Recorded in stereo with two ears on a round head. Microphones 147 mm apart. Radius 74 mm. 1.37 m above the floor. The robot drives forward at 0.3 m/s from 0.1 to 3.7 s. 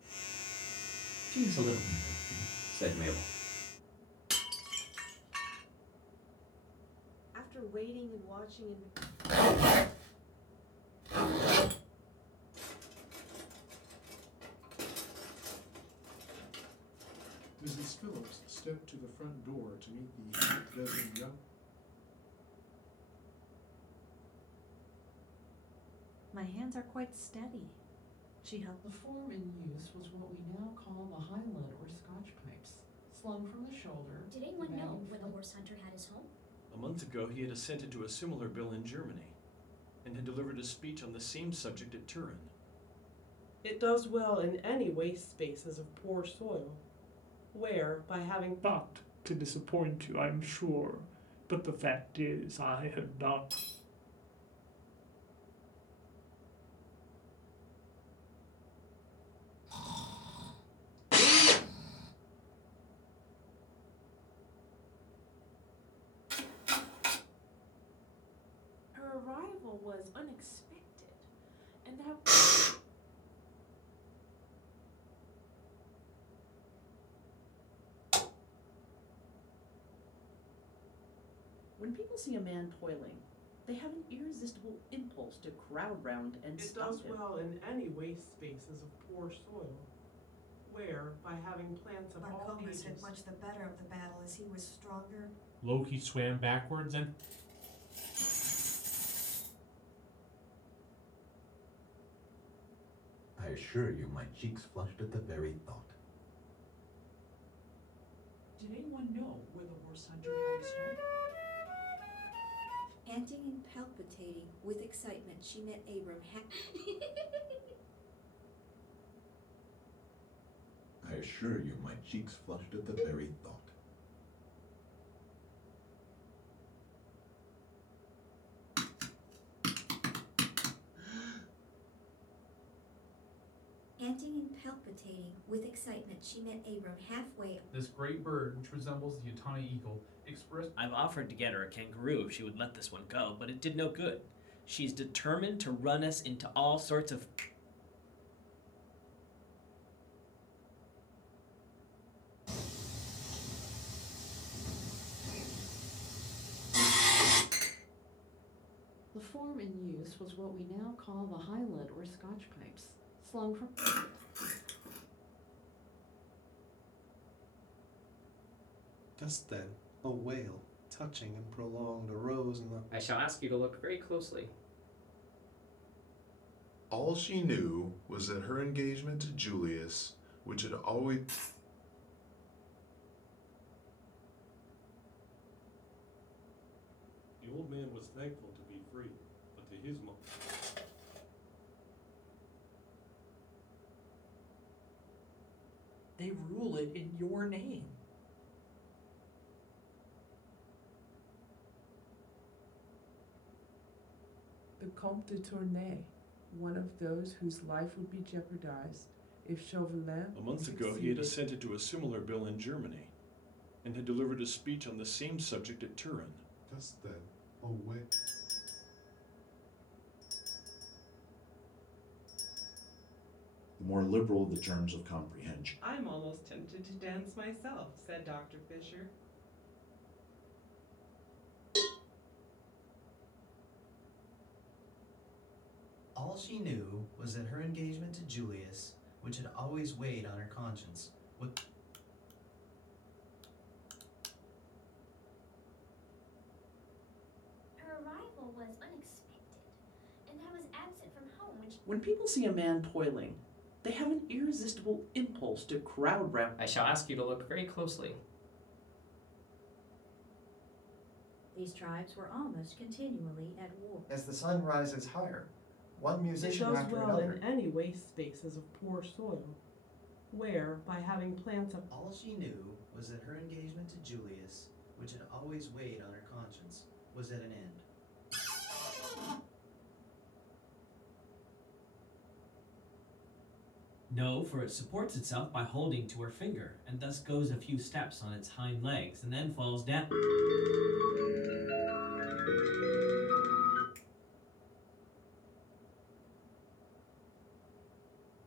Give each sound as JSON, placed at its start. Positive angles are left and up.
{"t": 1.3, "sound": "a man speaking", "side_deg": -45, "distance_m": 0.8}
{"t": 4.3, "sound": "dishes clattering", "side_deg": -5, "distance_m": 0.6}
{"t": 7.3, "sound": "a woman speaking", "side_deg": 20, "distance_m": 1.3}
{"t": 9.0, "sound": "a zipper", "side_deg": -70, "distance_m": 0.8}
{"t": 12.5, "sound": "a drawer", "side_deg": 0, "distance_m": 1.8}
{"t": 17.6, "sound": "a man speaking", "side_deg": 35, "distance_m": 1.4}
{"t": 20.3, "sound": "chewing", "side_deg": -75, "distance_m": 1.1}
{"t": 26.3, "sound": "a woman speaking", "side_deg": -5, "distance_m": 0.6}
{"t": 28.8, "sound": "a woman speaking", "side_deg": -20, "distance_m": 1.9}
{"t": 34.3, "sound": "a woman speaking", "side_deg": -65, "distance_m": 0.9}
{"t": 36.7, "sound": "a man speaking", "side_deg": 0, "distance_m": 0.7}
{"t": 43.6, "sound": "a woman speaking", "side_deg": 35, "distance_m": 0.8}
{"t": 48.6, "sound": "a woman speaking", "side_deg": -50, "distance_m": 0.6}
{"t": 53.5, "sound": "cutlery clinking", "side_deg": -35, "distance_m": 1.4}
{"t": 59.7, "sound": "snoring", "side_deg": -5, "distance_m": 1.5}
{"t": 61.1, "sound": "a drill", "side_deg": 35, "distance_m": 1.1}
{"t": 66.3, "sound": "chopping", "side_deg": -35, "distance_m": 0.7}
{"t": 68.9, "sound": "a woman speaking", "side_deg": -15, "distance_m": 1.0}
{"t": 72.3, "sound": "breathing", "side_deg": -75, "distance_m": 0.9}
{"t": 78.1, "sound": "a splash", "side_deg": -35, "distance_m": 1.8}
{"t": 81.8, "sound": "a woman speaking", "side_deg": 25, "distance_m": 1.3}
{"t": 86.6, "sound": "a woman speaking", "side_deg": -10, "distance_m": 2.5}
{"t": 92.2, "sound": "a woman speaking", "side_deg": -5, "distance_m": 2.5}
{"t": 95.6, "sound": "a man speaking", "side_deg": -40, "distance_m": 0.6}
{"t": 97.2, "sound": "a dropped coin", "side_deg": -15, "distance_m": 2.5}
{"t": 103.4, "sound": "a man speaking", "side_deg": -5, "distance_m": 1.9}
{"t": 108.6, "sound": "a woman speaking", "side_deg": -70, "distance_m": 1.1}
{"t": 110.2, "sound": "a flute", "side_deg": 10, "distance_m": 1.3}
{"t": 113.1, "sound": "a woman speaking", "side_deg": -30, "distance_m": 0.9}
{"t": 116.5, "sound": "laughter", "side_deg": -30, "distance_m": 0.9}
{"t": 121.0, "sound": "a man speaking", "side_deg": 35, "distance_m": 1.5}
{"t": 123.0, "sound": "a cowbell", "side_deg": -10, "distance_m": 1.2}
{"t": 128.8, "sound": "tapping", "side_deg": -80, "distance_m": 1.2}
{"t": 130.9, "sound": "a gasp", "side_deg": -60, "distance_m": 1.2}
{"t": 134.0, "sound": "a woman speaking", "side_deg": -70, "distance_m": 0.9}
{"t": 137.7, "sound": "a man speaking", "side_deg": -5, "distance_m": 2.0}
{"t": 140.8, "sound": "a man speaking", "side_deg": 60, "distance_m": 0.5}
{"t": 147.4, "sound": "a finger snap", "side_deg": -30, "distance_m": 0.8}
{"t": 152.5, "sound": "singing", "side_deg": -5, "distance_m": 2.0}
{"t": 157.5, "sound": "a clink", "side_deg": -25, "distance_m": 0.8}
{"t": 159.1, "sound": "a woman speaking", "side_deg": 0, "distance_m": 0.5}
{"t": 163.8, "sound": "chewing", "side_deg": 20, "distance_m": 1.0}
{"t": 169.2, "sound": "a man speaking", "side_deg": -35, "distance_m": 0.8}
{"t": 172.9, "sound": "a man speaking", "side_deg": -60, "distance_m": 0.6}
{"t": 176.9, "sound": "a man speaking", "side_deg": 10, "distance_m": 0.8}
{"t": 181.3, "sound": "a dropped coin", "side_deg": -10, "distance_m": 1.3}
{"t": 187.4, "sound": "a man speaking", "side_deg": 35, "distance_m": 1.6}
{"t": 190.2, "sound": "cutlery clinking", "side_deg": 15, "distance_m": 2.0}
{"t": 196.2, "sound": "a man speaking", "side_deg": 10, "distance_m": 1.0}
{"t": 204.8, "sound": "a woman speaking", "side_deg": -55, "distance_m": 0.6}
{"t": 210.3, "sound": "a man speaking", "side_deg": -40, "distance_m": 0.6}
{"t": 216.7, "sound": "a man speaking", "side_deg": -15, "distance_m": 1.5}
{"t": 218.1, "sound": "a doorbell", "side_deg": 25, "distance_m": 1.8}
{"t": 223.8, "sound": "a man speaking", "side_deg": 45, "distance_m": 1.7}
{"t": 225.8, "sound": "a woman speaking", "side_deg": -10, "distance_m": 0.9}
{"t": 231.8, "sound": "a cowbell", "side_deg": -30, "distance_m": 0.9}
{"t": 236.2, "sound": "a man speaking", "side_deg": 5, "distance_m": 2.0}
{"t": 241.6, "sound": "a crack", "side_deg": -10, "distance_m": 0.5}
{"t": 247.8, "sound": "a woman speaking", "side_deg": -5, "distance_m": 2.5}
{"t": 251.9, "sound": "a woman speaking", "side_deg": -35, "distance_m": 0.8}
{"t": 256.6, "sound": "a man speaking", "side_deg": 45, "distance_m": 1.0}
{"t": 261.5, "sound": "a woman speaking", "side_deg": -5, "distance_m": 1.8}
{"t": 264.1, "sound": "a man speaking", "side_deg": 20, "distance_m": 1.9}
{"t": 266.4, "sound": "a woman speaking", "side_deg": 65, "distance_m": 0.5}
{"t": 271.9, "sound": "a man speaking", "side_deg": -65, "distance_m": 1.0}
{"t": 278.3, "sound": "a cupboard door", "side_deg": -35, "distance_m": 1.4}
{"t": 284.1, "sound": "a man speaking", "side_deg": -5, "distance_m": 2.5}
{"t": 290.1, "sound": "a piano", "side_deg": 45, "distance_m": 1.0}
{"t": 293.9, "sound": "a finger snap", "side_deg": 10, "distance_m": 1.8}